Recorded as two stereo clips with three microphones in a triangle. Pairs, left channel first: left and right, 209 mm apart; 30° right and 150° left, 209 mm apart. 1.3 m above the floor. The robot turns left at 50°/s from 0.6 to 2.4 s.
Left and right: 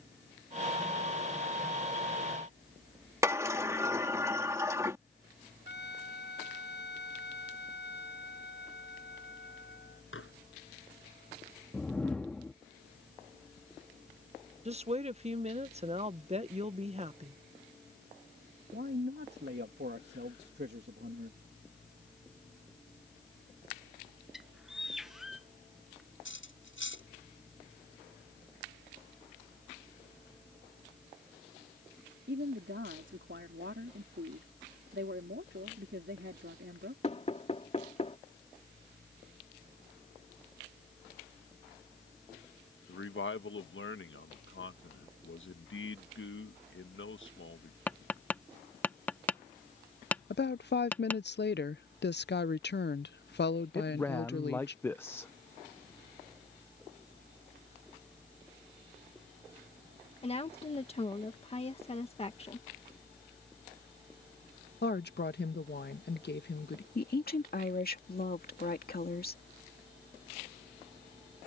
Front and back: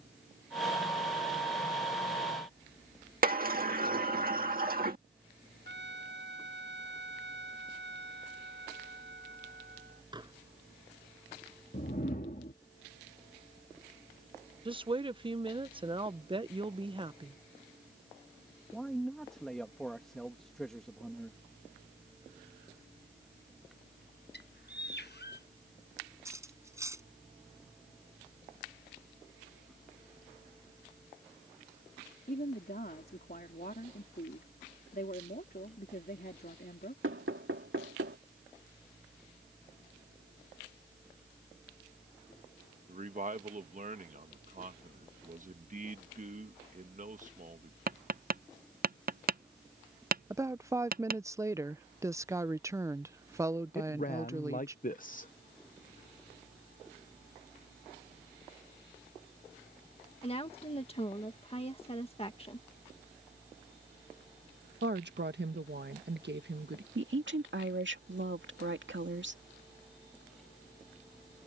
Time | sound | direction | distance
3.2 | a sliding door | 165° right | ?
5.7 | a trumpet | 125° left | ?
10.1 | dishes clattering | 80° left | ?
11.7 | a whoosh | 5° left | ?
14.7 | a woman speaking | 145° right | ?
18.7 | a man speaking | 115° right | ?
24.3 | a bird | straight ahead | ?
26.2 | cutlery clinking | 75° left | ?
32.3 | a woman speaking | 70° right | ?
37.0 | knocking | 145° left | ?
42.9 | a man speaking | 100° left | ?
47.9 | tapping | 170° left | ?
50.3 | a woman speaking | 80° left | ?
53.8 | a man speaking | 10° left | ?
60.2 | a woman speaking | 30° left | ?
64.8 | a woman speaking | 120° left | ?
67.0 | a woman speaking | 130° left | ?